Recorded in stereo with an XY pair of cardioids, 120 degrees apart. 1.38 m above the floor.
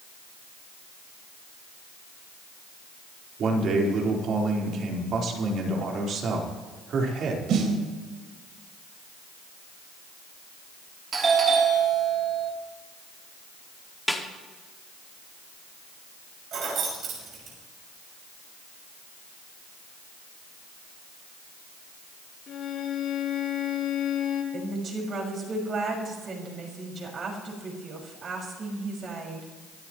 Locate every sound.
3.4 s a man speaking: 50° right, 4.5 m
7.5 s a snare drum: 65° right, 3.5 m
11.1 s a doorbell: 35° right, 3.5 m
14.1 s a snare drum: straight ahead, 2 m
16.5 s keys jangling: 60° right, 6.5 m
22.5 s a violin: 55° left, 7 m
24.5 s a woman speaking: 40° right, 6 m